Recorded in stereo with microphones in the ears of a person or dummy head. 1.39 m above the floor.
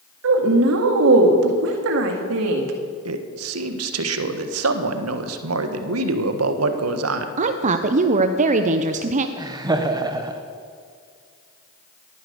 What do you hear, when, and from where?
0.2 s a woman speaking: 65° right (ahead or behind), 2 m
3.0 s a man speaking: 80° right, 1.4 m
7.4 s a woman speaking: 35° right (ahead or behind), 0.7 m
9.4 s laughter: 20° right (ahead or behind), 0.8 m